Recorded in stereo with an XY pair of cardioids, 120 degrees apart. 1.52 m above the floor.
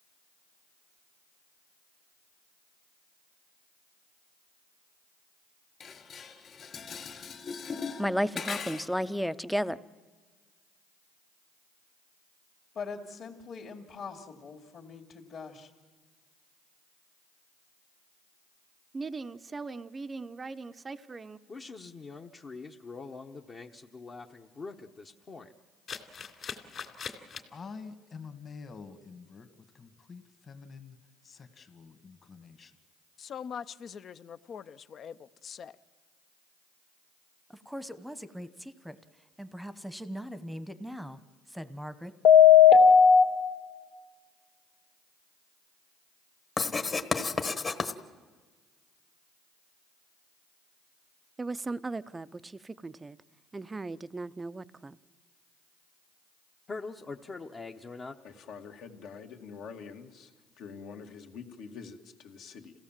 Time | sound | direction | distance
5.8 | dishes clattering | 40° left | 3 m
8.0 | a woman speaking | straight ahead | 0.6 m
12.8 | a woman speaking | 50° left | 2.5 m
18.9 | a woman speaking | 25° right | 0.6 m
21.5 | a man speaking | 35° left | 1.0 m
25.9 | crumpling | 40° left | 2.5 m
27.5 | a man speaking | 35° left | 1.8 m
33.2 | a woman speaking | 45° left | 0.6 m
37.5 | a woman speaking | straight ahead | 1.0 m
42.2 | a siren | 65° left | 2.5 m
46.6 | writing | 25° left | 1.2 m
51.4 | a woman speaking | 20° right | 0.5 m
56.7 | a man speaking | 25° left | 0.8 m
58.2 | a man speaking | 70° left | 2 m